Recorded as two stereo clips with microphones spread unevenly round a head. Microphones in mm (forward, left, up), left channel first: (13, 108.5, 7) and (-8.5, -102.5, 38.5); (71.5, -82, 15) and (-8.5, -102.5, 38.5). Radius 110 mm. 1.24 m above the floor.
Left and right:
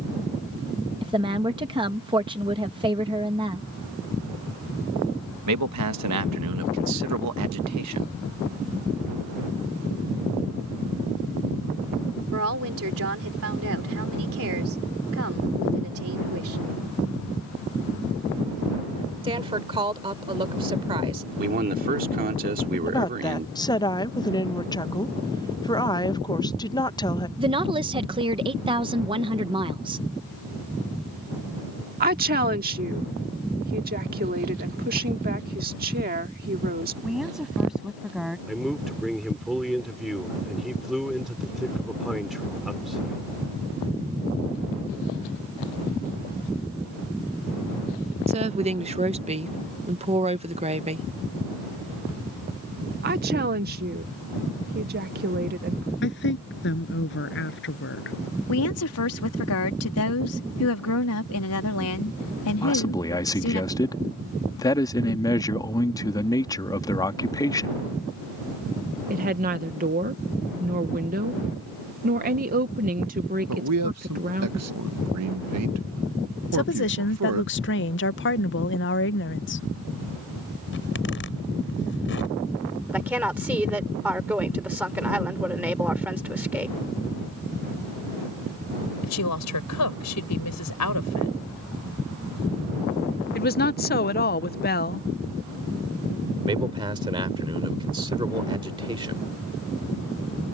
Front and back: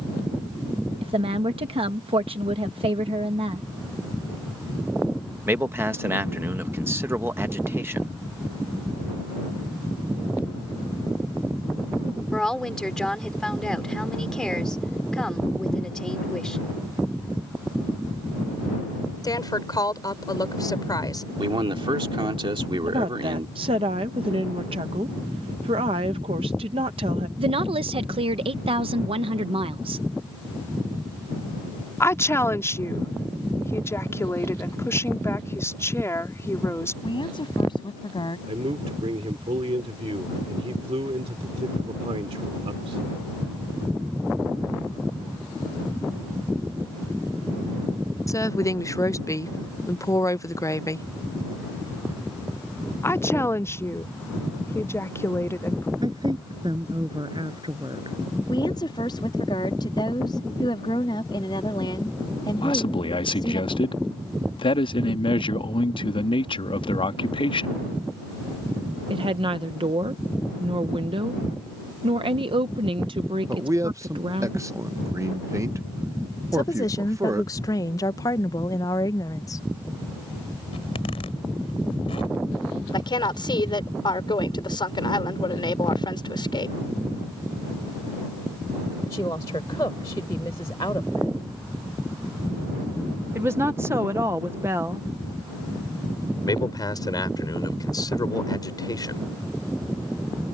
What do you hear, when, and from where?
1.0 s a woman speaking: 165° right
5.5 s a man speaking: 100° right
12.3 s a woman speaking: 70° right
19.2 s a woman speaking: 30° right
21.4 s a man speaking: 150° right
22.9 s a woman speaking: 155° left
27.4 s a woman speaking: 165° right
32.0 s a woman speaking: 45° right
37.0 s a woman speaking: 10° right
38.5 s a man speaking: 175° left
48.3 s a woman speaking: 30° right
53.0 s a woman speaking: 45° right
56.0 s a woman speaking: 125° left
58.5 s a woman speaking: 70° left
62.6 s a man speaking: 10° left
69.1 s a woman speaking: 150° right
73.5 s a man speaking: 115° right
76.5 s a woman speaking: 60° left
80.7 s a zipper: 45° left
82.9 s a woman speaking: 15° right
89.0 s a woman speaking: 85° left
93.3 s a woman speaking: 115° left
96.5 s a man speaking: 25° right